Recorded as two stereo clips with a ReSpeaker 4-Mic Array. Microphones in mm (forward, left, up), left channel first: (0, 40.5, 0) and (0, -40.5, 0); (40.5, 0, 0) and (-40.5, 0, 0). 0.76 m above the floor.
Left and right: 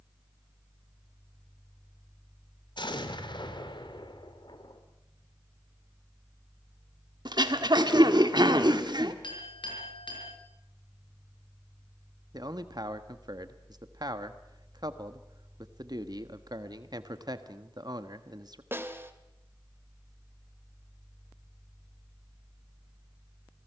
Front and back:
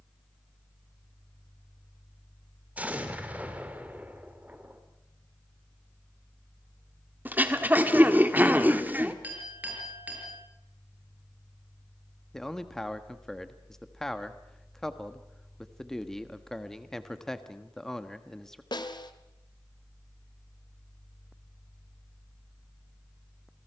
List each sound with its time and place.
2.8 s an explosion: 105° left, 2.5 m
7.2 s throat clearing: 115° right, 1.5 m
9.2 s a clink: 110° left, 6.5 m
12.3 s a man speaking: 85° right, 1.2 m
18.7 s a snare drum: 30° right, 1.6 m